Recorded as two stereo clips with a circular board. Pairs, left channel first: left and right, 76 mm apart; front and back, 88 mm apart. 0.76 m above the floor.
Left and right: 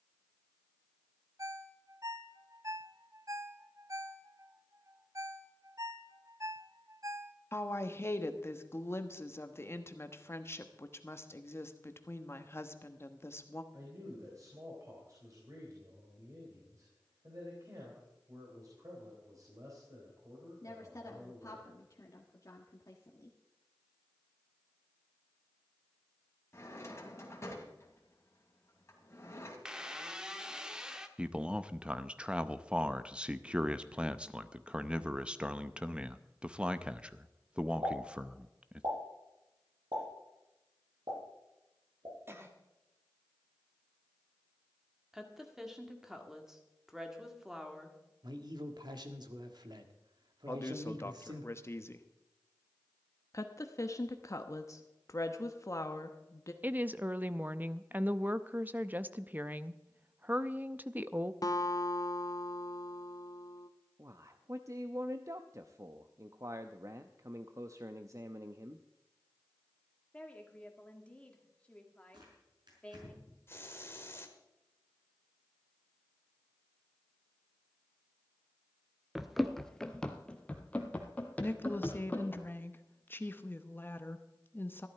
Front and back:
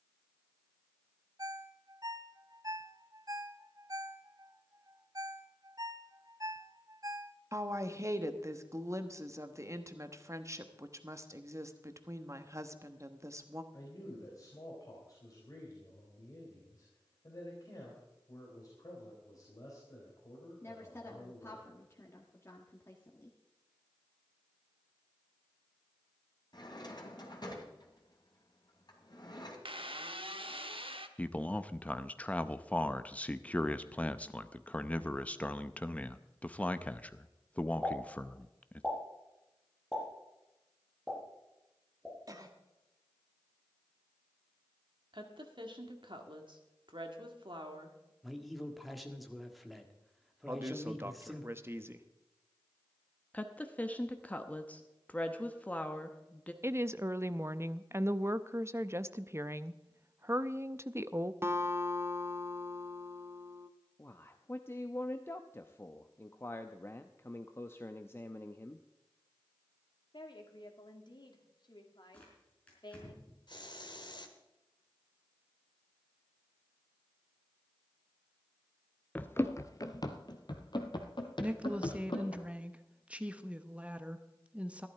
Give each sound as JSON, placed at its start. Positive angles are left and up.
{"t": 1.4, "sound": "a ringtone", "azimuth_deg": -135, "distance_m": 0.8}
{"t": 7.5, "sound": "a woman speaking", "azimuth_deg": 135, "distance_m": 1.1}
{"t": 13.7, "sound": "a man speaking", "azimuth_deg": -50, "distance_m": 3.5}
{"t": 20.6, "sound": "a woman speaking", "azimuth_deg": 55, "distance_m": 1.5}
{"t": 26.5, "sound": "a drawer", "azimuth_deg": 35, "distance_m": 2.5}
{"t": 29.6, "sound": "a squeak", "azimuth_deg": -170, "distance_m": 0.9}
{"t": 31.2, "sound": "a man speaking", "azimuth_deg": -40, "distance_m": 0.6}
{"t": 37.8, "sound": "a pop", "azimuth_deg": -95, "distance_m": 6.0}
{"t": 42.3, "sound": "a cough", "azimuth_deg": -140, "distance_m": 1.7}
{"t": 45.1, "sound": "a woman speaking", "azimuth_deg": -175, "distance_m": 1.9}
{"t": 48.2, "sound": "a man speaking", "azimuth_deg": -90, "distance_m": 1.6}
{"t": 50.5, "sound": "a man speaking", "azimuth_deg": 130, "distance_m": 0.9}
{"t": 53.3, "sound": "a woman speaking", "azimuth_deg": 65, "distance_m": 1.0}
{"t": 56.6, "sound": "a woman speaking", "azimuth_deg": -140, "distance_m": 0.5}
{"t": 61.4, "sound": "a guitar", "azimuth_deg": 120, "distance_m": 0.7}
{"t": 64.0, "sound": "a man speaking", "azimuth_deg": -55, "distance_m": 0.6}
{"t": 70.1, "sound": "a woman speaking", "azimuth_deg": 20, "distance_m": 2.0}
{"t": 72.1, "sound": "tearing paper", "azimuth_deg": -75, "distance_m": 5.0}
{"t": 73.5, "sound": "a hiss", "azimuth_deg": 30, "distance_m": 1.4}
{"t": 79.2, "sound": "running footsteps", "azimuth_deg": -15, "distance_m": 0.7}
{"t": 81.4, "sound": "a woman speaking", "azimuth_deg": 115, "distance_m": 0.9}